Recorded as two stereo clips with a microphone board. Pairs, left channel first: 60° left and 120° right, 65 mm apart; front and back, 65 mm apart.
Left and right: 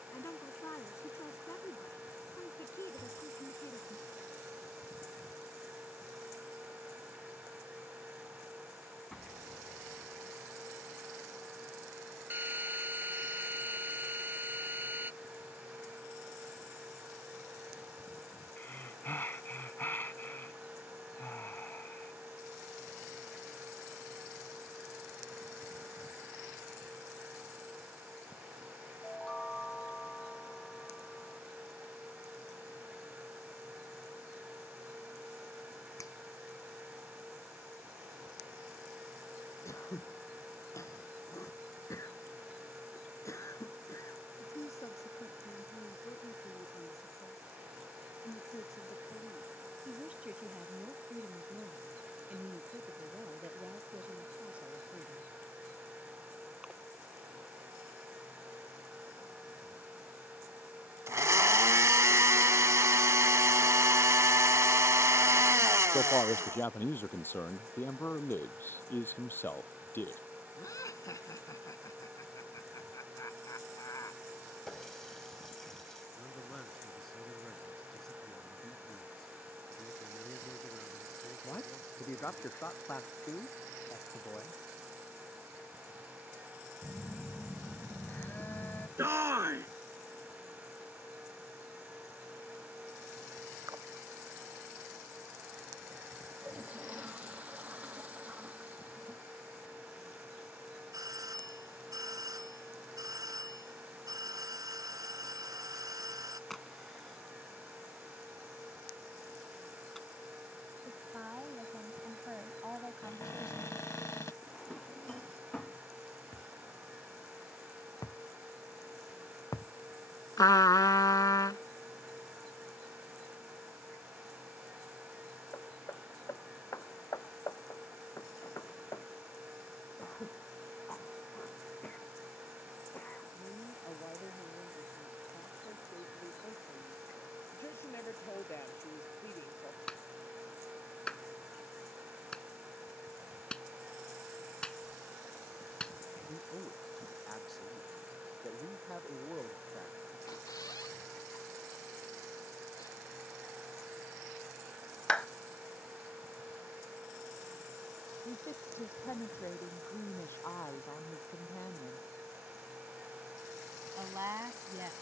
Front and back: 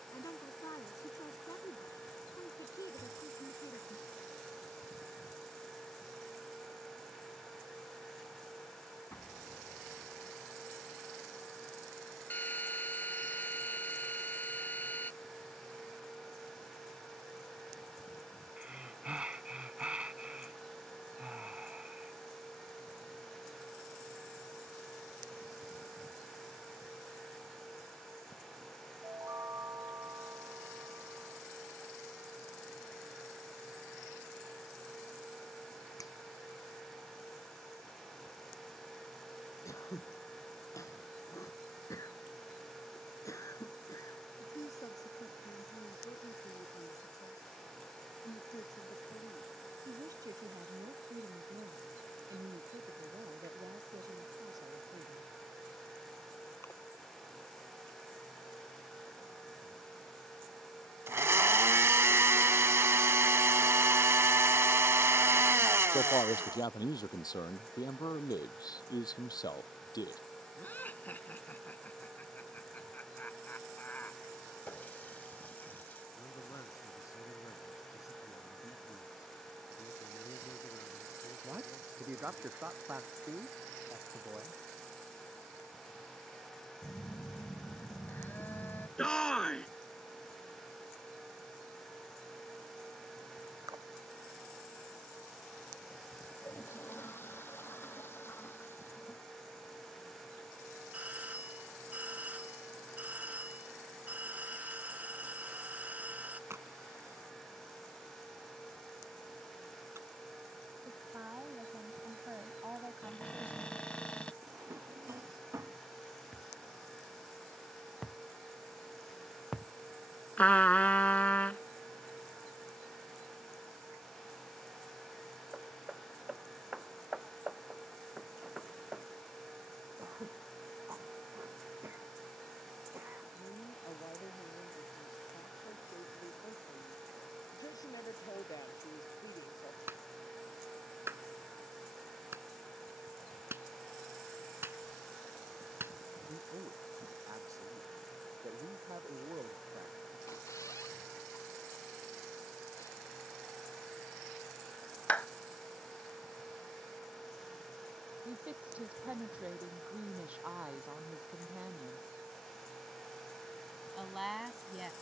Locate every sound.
0.1 s a woman speaking: 20° left
3.0 s a pop: 40° left
9.1 s an explosion: 20° right
12.3 s a drill: 60° right
18.6 s breathing: 110° left
29.0 s a chime: 135° left
36.0 s a finger snap: 25° left
39.6 s throat clearing: 30° left
44.4 s a woman speaking: 25° left
49.9 s a woman speaking: 170° left
56.6 s a splash: 45° right
61.1 s a blender: 145° right
65.9 s a man speaking: 5° left
70.6 s laughter: 60° left
74.7 s a running tap: 20° right
76.2 s a man speaking: 25° right
81.4 s a man speaking: 120° left
86.8 s a phone buzzing: 25° left
89.0 s a shout: 80° right
93.7 s a splash: 155° right
96.4 s a toilet flushing: 55° right
100.9 s a doorbell: 115° right
106.5 s a crack: 145° left
110.8 s a woman speaking: 170° right
113.0 s a cupboard door: 65° left
114.4 s a drawer: 135° left
116.3 s a thud: 90° left
120.4 s a trumpet: 65° left
125.5 s hammering: 100° left
130.0 s throat clearing: 125° left
133.3 s a woman speaking: 20° left
137.5 s a woman speaking: 10° left
139.9 s a clap: 135° left
146.3 s a man speaking: 145° left
150.3 s a squeak: 40° left
155.1 s a clap: 10° left
158.2 s a woman speaking: 110° left
163.9 s a woman speaking: 95° right